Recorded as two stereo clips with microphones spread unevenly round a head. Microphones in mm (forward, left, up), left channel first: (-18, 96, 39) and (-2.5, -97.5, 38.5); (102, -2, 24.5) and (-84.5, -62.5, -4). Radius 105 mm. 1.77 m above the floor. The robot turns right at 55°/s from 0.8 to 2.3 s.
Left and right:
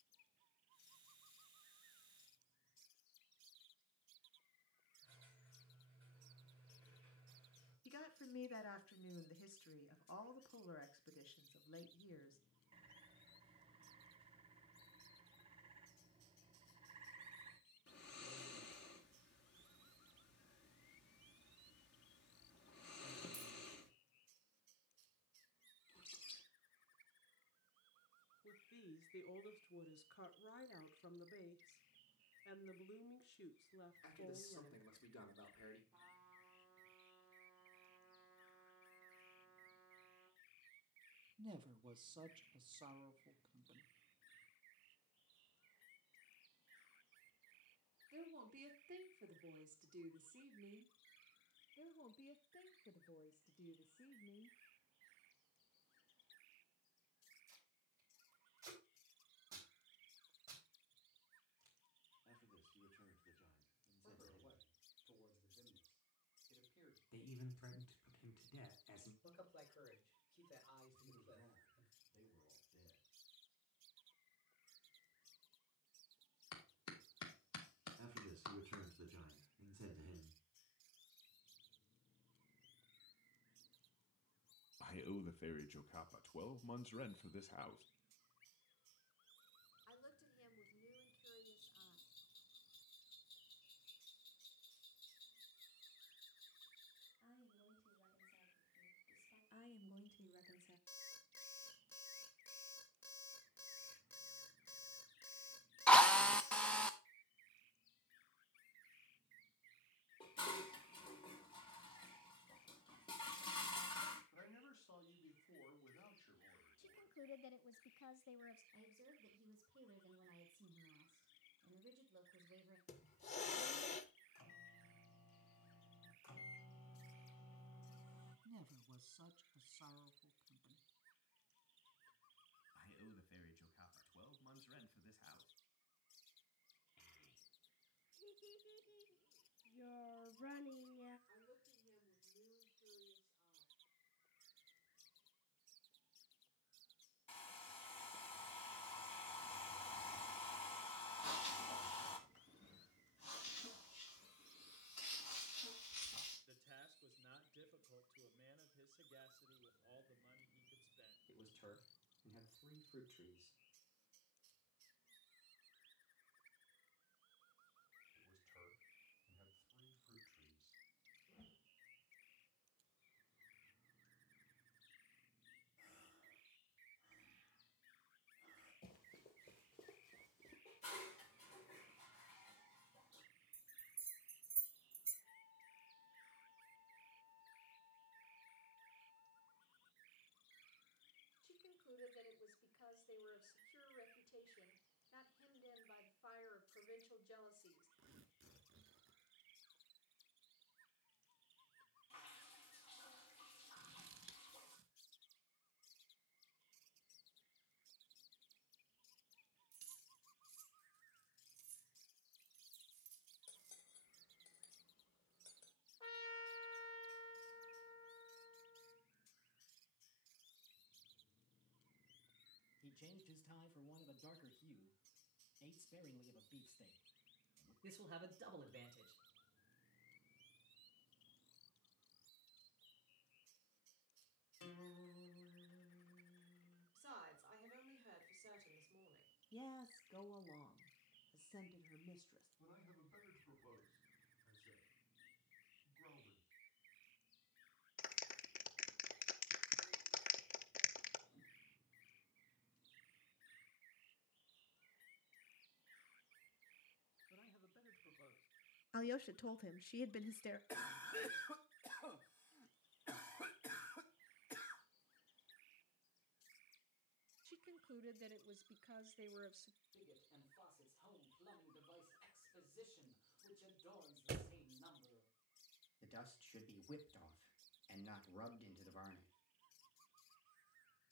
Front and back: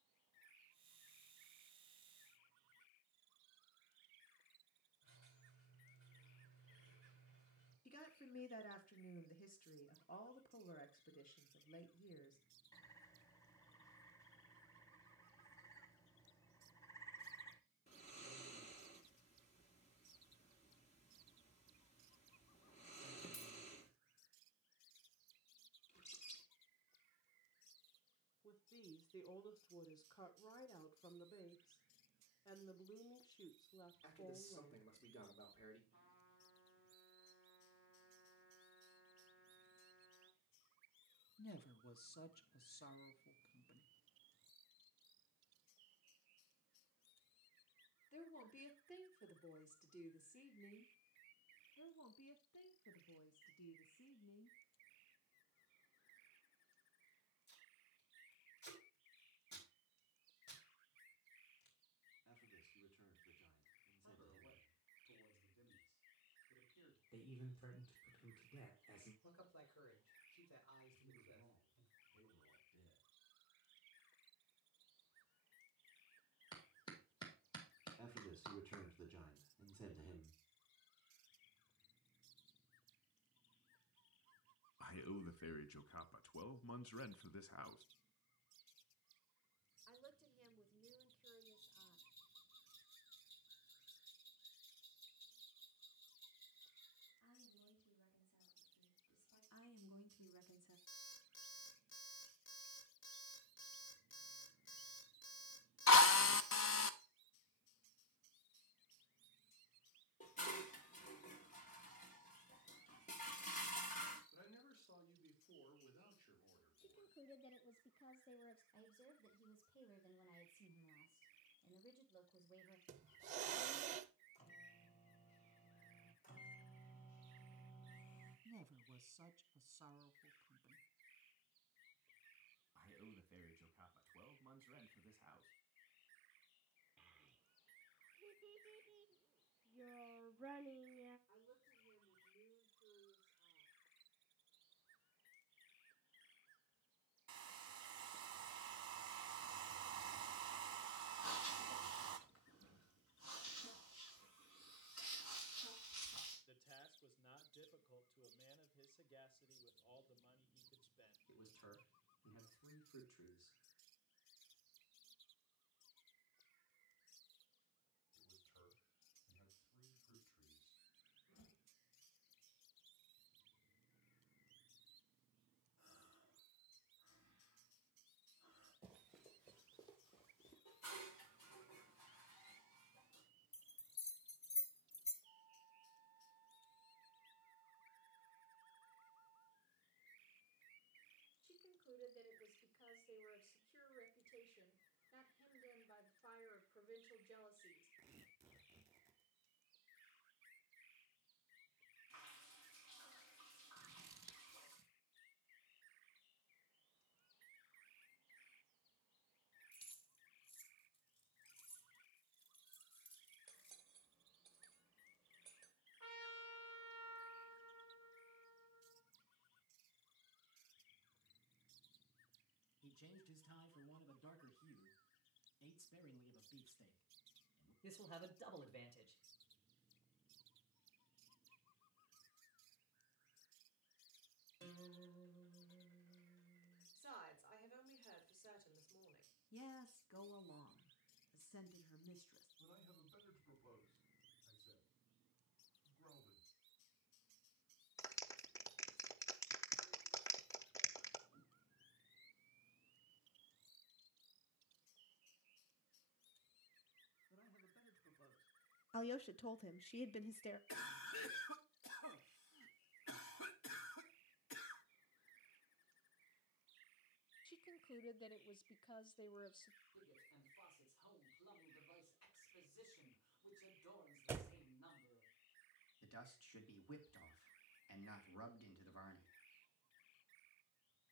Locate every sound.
5.0 s a squeak: 10° left, 8 m
7.8 s a woman speaking: 70° left, 1.5 m
12.7 s a bird: 35° right, 0.9 m
17.9 s snoring: 65° left, 1.8 m
23.3 s a dropped coin: 10° left, 3 m
25.9 s a bird: 40° left, 1.4 m
28.4 s a woman speaking: 75° left, 1.0 m
34.0 s a man speaking: 80° left, 4 m
35.9 s a trumpet: straight ahead, 6 m
41.4 s a woman speaking: 20° right, 1.4 m
48.1 s a woman speaking: 35° right, 3 m
51.8 s a woman speaking: 40° left, 0.7 m
57.5 s tape being pulled: 10° right, 4.5 m
62.2 s a man speaking: 35° left, 3 m
64.0 s a man speaking: 30° left, 4.5 m
67.1 s a man speaking: 80° left, 1.7 m
69.2 s a man speaking: 50° left, 5.5 m
70.9 s a man speaking: 40° left, 7 m
76.5 s a clap: 85° left, 2.5 m
78.0 s a man speaking: 65° right, 3.5 m
84.8 s a man speaking: 35° left, 0.6 m
89.9 s a woman speaking: 100° left, 1.4 m
91.2 s a bell: 50° left, 6.5 m
97.2 s a woman speaking: 25° left, 5 m
99.5 s a woman speaking: 40° left, 1.9 m
100.9 s an alarm clock: 15° left, 1.9 m
105.9 s a drill: 10° left, 0.8 m
110.2 s dishes clattering: 35° left, 1.3 m
114.3 s a man speaking: 70° left, 4.5 m
116.8 s a woman speaking: 85° left, 0.6 m
118.7 s a woman speaking: 45° right, 2.5 m
122.9 s a hiss: 140° left, 0.6 m
124.3 s a microwave: 75° left, 1.3 m
126.2 s a microwave: 70° left, 2 m
128.4 s a woman speaking: 85° right, 1.3 m
132.8 s a man speaking: 115° left, 2 m
137.0 s a child speaking: 105° left, 0.7 m
141.3 s a woman speaking: 65° left, 4.5 m
147.3 s a hair dryer: 135° left, 1.4 m
151.2 s breathing: 35° left, 4.5 m
156.5 s a man speaking: 45° right, 1.6 m
161.3 s a man speaking: 35° left, 2.5 m
168.2 s a man speaking: straight ahead, 8.5 m
171.3 s a whoosh: 35° left, 5 m
175.8 s a gasp: 40° left, 6.5 m
178.8 s running footsteps: 110° left, 2 m; by 180.6 s 45° left, 2.5 m
180.7 s dishes clattering: 35° left, 6.5 m
183.5 s a bell: 10° right, 1.0 m
185.2 s a flute: 25° left, 4.5 m
191.4 s a woman speaking: 85° left, 3 m
198.0 s tearing paper: 85° right, 1.9 m
202.1 s dripping: 35° left, 3 m
203.8 s scissors: 85° right, 1.2 m
209.7 s keys jangling: 35° right, 1.5 m
213.5 s cutlery clinking: 100° left, 1.6 m
216.0 s a trumpet: 25° left, 4 m
222.8 s a man speaking: 40° left, 2.0 m
227.8 s a man speaking: 40° right, 2 m
234.6 s a guitar: 90° left, 4 m
236.9 s a woman speaking: 25° right, 4.5 m
239.5 s a woman speaking: 25° left, 1.0 m
242.6 s a man speaking: 55° left, 6.5 m
248.0 s a clap: 75° left, 0.5 m
251.3 s a whoosh: 80° left, 4.5 m
257.3 s a man speaking: 65° left, 2.5 m
258.9 s a woman speaking: 60° left, 0.5 m
260.7 s a cough: 15° left, 1.4 m
267.4 s a woman speaking: 45° right, 0.6 m
269.9 s a man speaking: 30° left, 5 m
274.3 s a door slam: 80° right, 0.7 m
276.0 s a man speaking: 30° left, 2 m